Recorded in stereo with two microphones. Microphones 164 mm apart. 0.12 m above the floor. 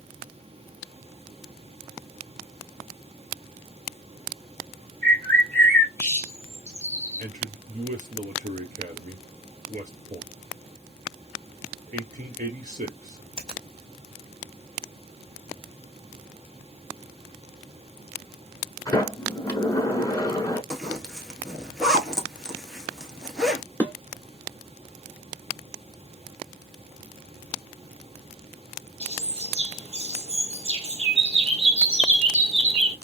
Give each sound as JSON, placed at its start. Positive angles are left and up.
{"t": 5.0, "sound": "a bird", "side_deg": 15, "distance_m": 1.0}
{"t": 7.2, "sound": "a man speaking", "side_deg": -45, "distance_m": 1.7}
{"t": 13.4, "sound": "a finger snap", "side_deg": 5, "distance_m": 2.0}
{"t": 18.9, "sound": "a sliding door", "side_deg": 20, "distance_m": 1.1}
{"t": 20.7, "sound": "a zipper", "side_deg": -5, "distance_m": 0.8}
{"t": 23.8, "sound": "dishes clattering", "side_deg": 10, "distance_m": 0.8}
{"t": 29.0, "sound": "a bird", "side_deg": -40, "distance_m": 0.9}